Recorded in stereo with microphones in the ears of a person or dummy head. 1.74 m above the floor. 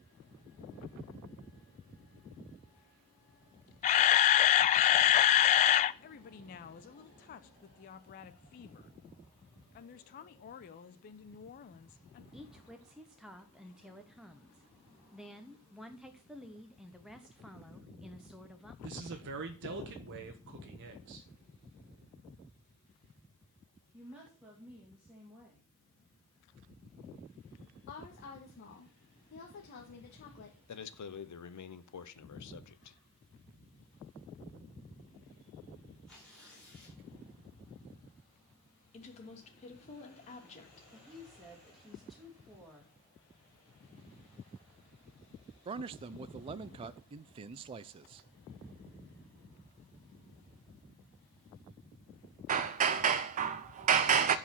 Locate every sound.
3.8 s a camera shutter: 35° left (ahead or behind), 0.5 m
6.0 s a woman speaking: 30° left (ahead or behind), 0.6 m
12.3 s a woman speaking: centre (ahead or behind), 0.8 m
18.8 s a man speaking: 60° right (ahead or behind), 1.2 m
23.9 s a woman speaking: 10° right (ahead or behind), 2.5 m
27.9 s a woman speaking: 50° left (ahead or behind), 1.5 m
30.7 s a man speaking: 90° left, 1.0 m
36.1 s tearing paper: 5° left (ahead or behind), 5.5 m
38.9 s a woman speaking: 30° left (ahead or behind), 3 m
40.9 s a woman speaking: centre (ahead or behind), 3 m
45.6 s a man speaking: 30° right (ahead or behind), 0.5 m
52.5 s hammering: 40° right (ahead or behind), 0.7 m